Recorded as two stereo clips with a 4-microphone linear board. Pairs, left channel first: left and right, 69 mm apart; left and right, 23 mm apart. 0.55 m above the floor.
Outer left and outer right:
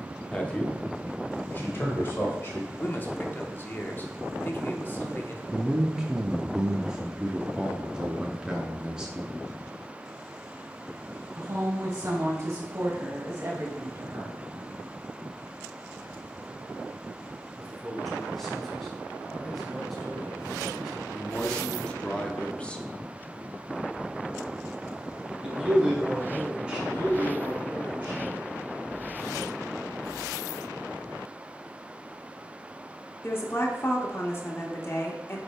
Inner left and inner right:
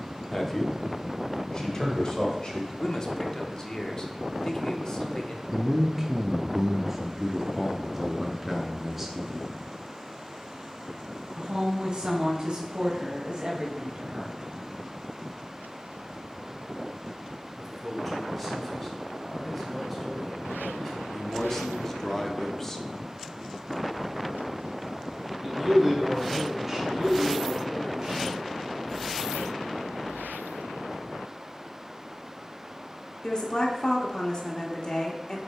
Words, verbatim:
Have you? She turned her soft cheek. We must have picked up his ears, thinking he was sleeping. The moon came and a boom from Peter Paul as I went down next week. A home with someone to support her is everything to her. He moistened his dry lips. It yielded or hinged, yielded or hinged. There was a black fog upon the sun the other day, and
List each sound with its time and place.
0.3 s a man speaking: 15° left (ahead or behind), 0.9 m; by 2.7 s 35° left (ahead or behind), 2 m
2.8 s a man speaking: 30° left (ahead or behind), 0.9 m
5.5 s a man speaking: 10° right (ahead or behind), 0.7 m
11.3 s a woman speaking: 45° right (ahead or behind), 2.5 m
17.6 s a man speaking: 5° left (ahead or behind), 3.5 m
21.1 s a man speaking: 15° left (ahead or behind), 0.8 m
25.4 s a man speaking: 20° right (ahead or behind), 3 m
26.8 s a man speaking: 30° right (ahead or behind), 3 m
33.2 s a woman speaking: 35° left (ahead or behind), 1.0 m